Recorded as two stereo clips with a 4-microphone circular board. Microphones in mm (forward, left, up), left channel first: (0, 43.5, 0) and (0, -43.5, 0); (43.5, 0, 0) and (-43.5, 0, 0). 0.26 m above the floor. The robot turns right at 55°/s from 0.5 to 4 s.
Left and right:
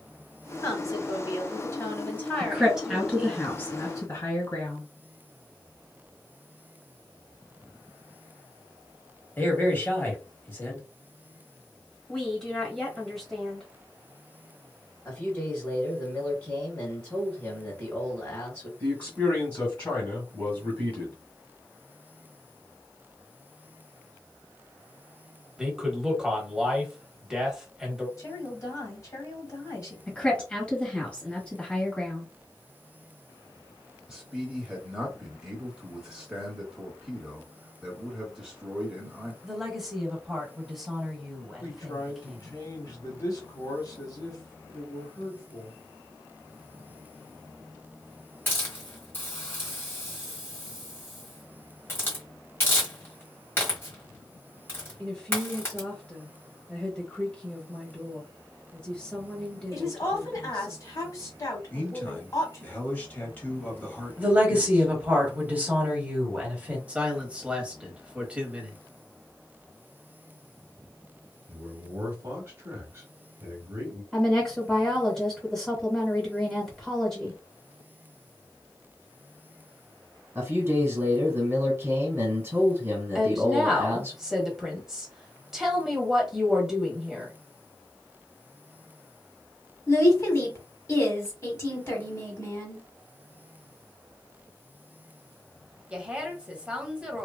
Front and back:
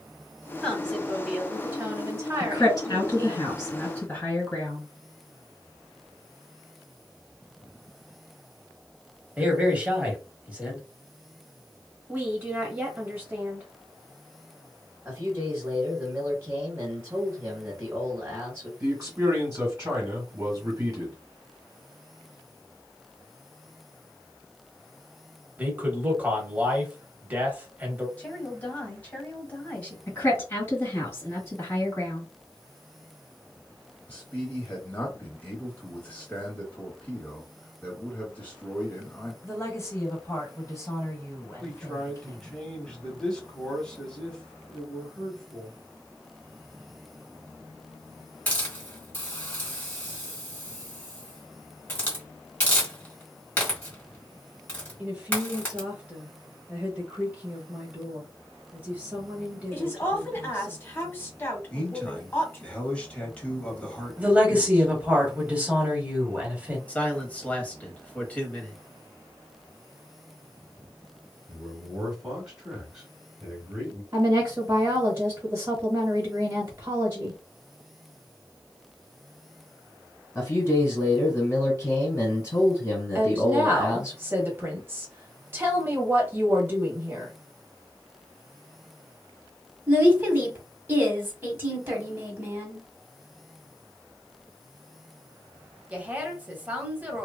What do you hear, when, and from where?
0.6 s a woman speaking: 65° left, 1.5 m; by 3.4 s 140° right, 1.5 m
2.4 s a woman speaking: 30° right, 1.9 m; by 4.8 s 60° left, 1.9 m
9.4 s a man speaking: 125° left, 1.1 m
12.1 s a woman speaking: straight behind, 1.4 m
15.1 s a man speaking: 140° left, 1.1 m
18.8 s a man speaking: 145° left, 1.6 m
25.6 s a man speaking: 160° right, 0.9 m
28.2 s a woman speaking: 65° left, 1.7 m
30.1 s a woman speaking: 25° left, 1.6 m
34.1 s a man speaking: 30° right, 1.0 m
39.4 s a woman speaking: 5° right, 1.3 m
41.6 s a man speaking: 80° left, 1.2 m
48.5 s a hiss: 50° left, 1.5 m
55.0 s a woman speaking: 150° left, 1.5 m
59.7 s a woman speaking: 60° left, 1.4 m
61.7 s a man speaking: 55° left, 1.0 m
64.2 s a woman speaking: 135° right, 1.2 m
66.9 s a man speaking: 45° right, 0.9 m
71.5 s a man speaking: 95° right, 1.2 m
74.1 s a woman speaking: 165° left, 1.1 m
80.3 s a man speaking: 40° right, 1.8 m
83.2 s a woman speaking: 165° right, 1.2 m
89.9 s a woman speaking: 125° left, 1.2 m
95.9 s a woman speaking: 145° right, 1.0 m